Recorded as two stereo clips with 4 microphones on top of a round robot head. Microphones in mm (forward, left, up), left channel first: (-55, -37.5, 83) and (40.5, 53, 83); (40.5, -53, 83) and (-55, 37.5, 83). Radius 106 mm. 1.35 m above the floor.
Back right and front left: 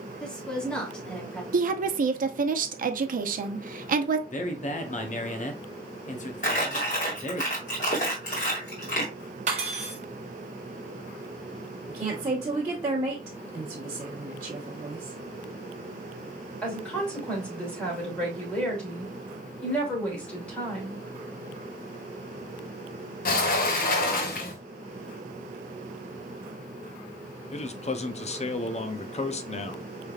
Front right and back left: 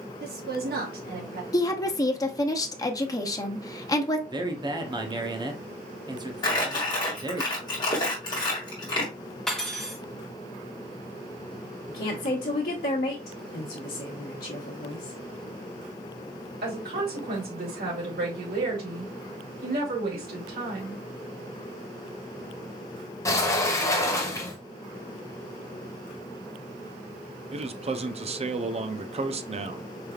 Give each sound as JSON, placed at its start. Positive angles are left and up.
{"t": 0.2, "sound": "a woman speaking", "azimuth_deg": 140, "distance_m": 1.7}
{"t": 1.5, "sound": "a woman speaking", "azimuth_deg": 20, "distance_m": 0.7}
{"t": 4.3, "sound": "a man speaking", "azimuth_deg": -165, "distance_m": 0.9}
{"t": 6.4, "sound": "crumpling", "azimuth_deg": -100, "distance_m": 1.5}
{"t": 9.5, "sound": "cutlery clinking", "azimuth_deg": 45, "distance_m": 0.6}
{"t": 11.9, "sound": "a woman speaking", "azimuth_deg": -20, "distance_m": 1.0}
{"t": 16.6, "sound": "a woman speaking", "azimuth_deg": 140, "distance_m": 3.0}
{"t": 23.2, "sound": "a sliding door", "azimuth_deg": -115, "distance_m": 0.8}
{"t": 27.5, "sound": "a man speaking", "azimuth_deg": 180, "distance_m": 0.7}